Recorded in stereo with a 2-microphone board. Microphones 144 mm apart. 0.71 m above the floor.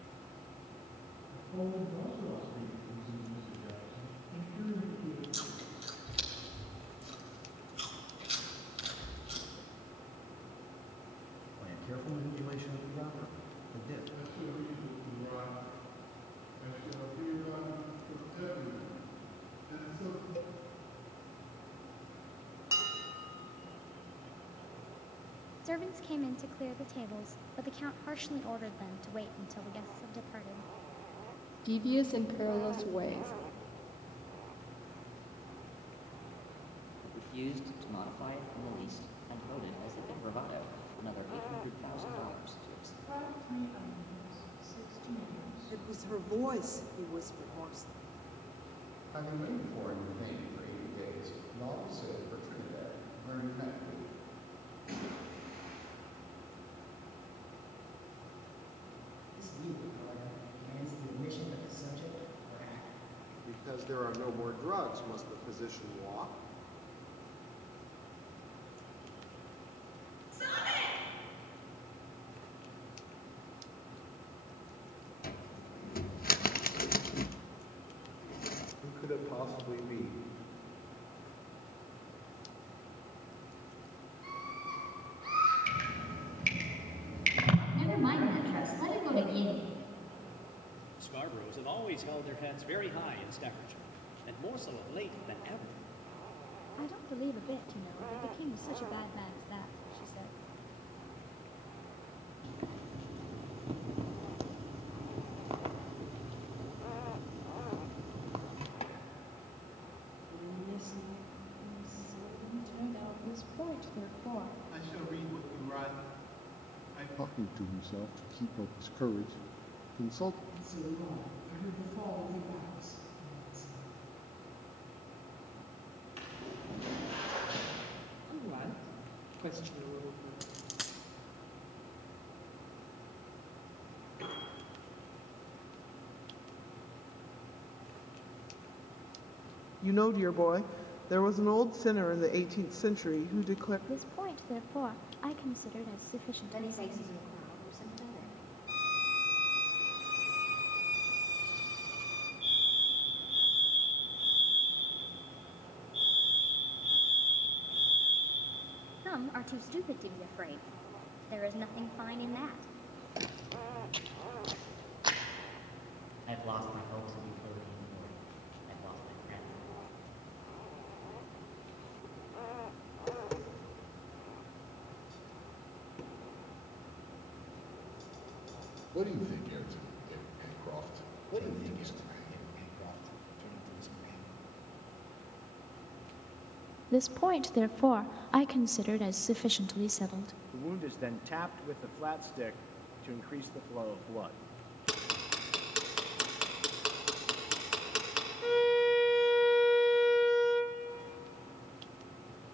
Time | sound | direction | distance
1.3 | a man speaking | 10° right (ahead or behind) | 9 m
5.3 | chewing | 45° right (ahead or behind) | 3 m
11.6 | a man speaking | 15° right (ahead or behind) | 3.5 m
14.1 | a man speaking | 80° right | 8.5 m
20.4 | a cowbell | 55° left (ahead or behind) | 0.7 m
22.7 | dishes clattering | 20° right (ahead or behind) | 3.5 m
25.6 | a woman speaking | 5° left (ahead or behind) | 0.6 m
31.6 | a woman speaking | 30° left (ahead or behind) | 1.2 m
37.0 | a man speaking | 50° left (ahead or behind) | 1.9 m
43.1 | a woman speaking | 25° right (ahead or behind) | 4.5 m
45.7 | a woman speaking | 25° right (ahead or behind) | 1.2 m
49.1 | a man speaking | 30° right (ahead or behind) | 4.5 m
54.9 | a splash | 90° right | 9 m
59.4 | a man speaking | 65° right (ahead or behind) | 7 m
63.5 | a man speaking | 25° right (ahead or behind) | 2 m
70.3 | a shout | 85° right | 8.5 m
75.2 | a cupboard door | 85° left | 0.6 m
78.8 | a man speaking | 20° left (ahead or behind) | 3 m
84.2 | a scream | 30° right (ahead or behind) | 7.5 m
85.7 | dripping | 70° right (ahead or behind) | 2.5 m
87.7 | a woman speaking | 35° right (ahead or behind) | 6.5 m
91.0 | a man speaking | 65° left (ahead or behind) | 1.6 m
96.8 | a woman speaking | 30° left (ahead or behind) | 0.8 m
102.4 | boiling | 40° right (ahead or behind) | 1.1 m
108.8 | chopping | 50° left (ahead or behind) | 2 m
110.3 | a woman speaking | 65° right (ahead or behind) | 1.8 m
113.2 | a woman speaking | 25° left (ahead or behind) | 1.4 m
114.7 | a man speaking | 5° right (ahead or behind) | 5 m
117.2 | a man speaking | 25° left (ahead or behind) | 0.8 m
120.5 | a woman speaking | 40° right (ahead or behind) | 5.5 m
126.2 | footsteps | 45° right (ahead or behind) | 9 m
128.3 | a woman speaking | 55° right (ahead or behind) | 2.5 m
130.4 | a dropped coin | centre (ahead or behind) | 1.6 m
134.2 | a piano | 90° right | 8 m
139.8 | a woman speaking | 25° left (ahead or behind) | 0.6 m
143.9 | a woman speaking | 10° left (ahead or behind) | 0.5 m
146.5 | a woman speaking | 15° left (ahead or behind) | 2.0 m
148.7 | a violin | 25° right (ahead or behind) | 2 m
152.4 | a fire alarm | 50° right (ahead or behind) | 7.5 m
159.1 | a woman speaking | 15° right (ahead or behind) | 0.9 m
163.2 | footsteps | 25° right (ahead or behind) | 0.7 m
166.3 | a man speaking | 65° right (ahead or behind) | 4.5 m
172.9 | tapping | 5° left (ahead or behind) | 2.0 m
178.9 | a man speaking | 40° right (ahead or behind) | 2.5 m
181.3 | a man speaking | 60° left (ahead or behind) | 2 m
186.9 | a woman speaking | centre (ahead or behind) | 0.5 m
190.5 | a man speaking | 15° right (ahead or behind) | 0.6 m
194.9 | ticking | 5° right (ahead or behind) | 3 m
198.4 | a violin | centre (ahead or behind) | 1.4 m